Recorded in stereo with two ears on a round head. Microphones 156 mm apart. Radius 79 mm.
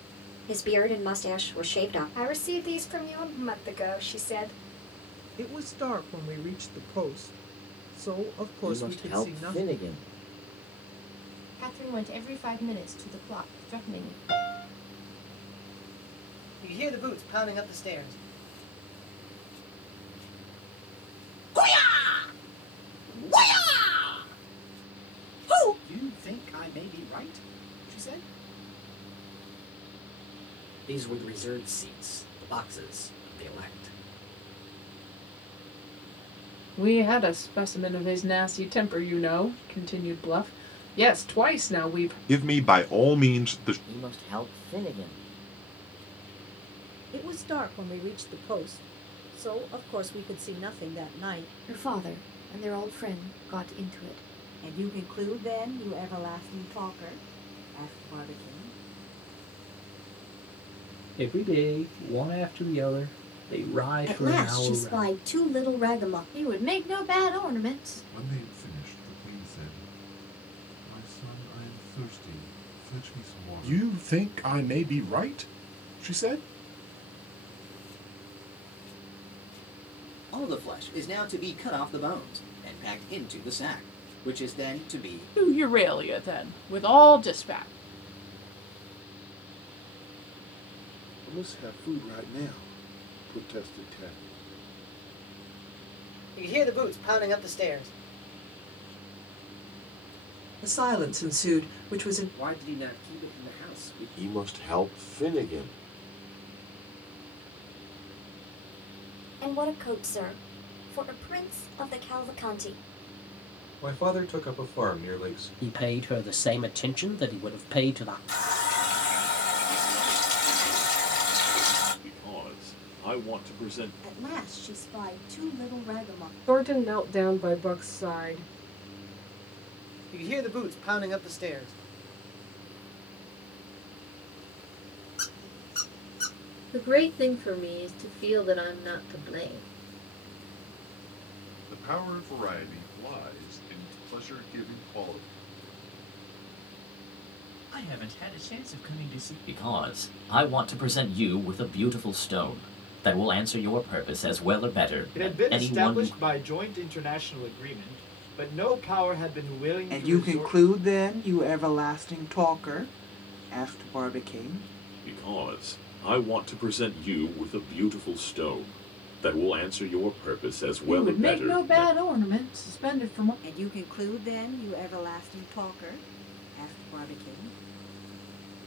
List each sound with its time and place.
0.5 s a woman speaking: 35° left (ahead or behind), 2 m
2.1 s a woman speaking: 30° left (ahead or behind), 2 m
5.4 s a woman speaking: 20° right (ahead or behind), 0.6 m
8.6 s a man speaking: 55° left (ahead or behind), 1.9 m
11.6 s a woman speaking: 15° left (ahead or behind), 1.1 m
14.3 s a piano: 70° left (ahead or behind), 1.9 m
16.6 s a man speaking: 40° left (ahead or behind), 2.5 m
21.6 s a shout: 30° left (ahead or behind), 1.2 m
25.8 s a man speaking: 65° left (ahead or behind), 1.9 m
30.9 s a man speaking: 40° left (ahead or behind), 2 m
36.8 s a woman speaking: 30° left (ahead or behind), 1.3 m
42.3 s a man speaking: 5° left (ahead or behind), 0.5 m
43.9 s a man speaking: 10° right (ahead or behind), 0.8 m
47.1 s a woman speaking: 25° right (ahead or behind), 0.7 m
51.7 s a woman speaking: 5° right (ahead or behind), 1.1 m
54.6 s a woman speaking: 15° right (ahead or behind), 0.9 m
61.2 s a man speaking: 35° left (ahead or behind), 0.9 m
64.1 s a woman speaking: 65° left (ahead or behind), 1.7 m
66.3 s a woman speaking: centre (ahead or behind), 1.5 m
68.1 s a man speaking: 55° left (ahead or behind), 2.5 m
73.6 s a man speaking: 40° right (ahead or behind), 1.0 m
80.3 s a man speaking: 30° left (ahead or behind), 1.5 m
85.4 s a woman speaking: 30° left (ahead or behind), 0.6 m
91.3 s a man speaking: 25° left (ahead or behind), 1.6 m
96.4 s a man speaking: 40° left (ahead or behind), 2.5 m
100.6 s a woman speaking: 20° right (ahead or behind), 1.4 m
102.4 s a man speaking: 35° left (ahead or behind), 1.7 m
104.2 s a man speaking: 5° right (ahead or behind), 1.3 m
109.4 s a woman speaking: 40° left (ahead or behind), 2.5 m
113.8 s a man speaking: 25° left (ahead or behind), 1.3 m
115.6 s a man speaking: 25° left (ahead or behind), 0.6 m
118.3 s a running tap: 50° left (ahead or behind), 2 m
122.0 s a man speaking: 50° left (ahead or behind), 1.0 m
124.0 s a woman speaking: centre (ahead or behind), 1.7 m
126.5 s a woman speaking: 5° right (ahead or behind), 1.1 m
130.1 s a man speaking: centre (ahead or behind), 0.9 m
135.2 s a squeak: 35° left (ahead or behind), 1.9 m
136.7 s a woman speaking: 65° left (ahead or behind), 2 m
141.7 s a man speaking: 60° left (ahead or behind), 1.6 m
147.7 s a man speaking: 60° left (ahead or behind), 2 m
149.5 s a man speaking: 30° left (ahead or behind), 1.2 m
155.2 s a man speaking: 50° left (ahead or behind), 2.5 m
159.9 s a woman speaking: 5° right (ahead or behind), 1.0 m
165.1 s a man speaking: 35° left (ahead or behind), 1.3 m
170.9 s a woman speaking: 60° left (ahead or behind), 1.6 m
173.4 s a woman speaking: 55° left (ahead or behind), 0.9 m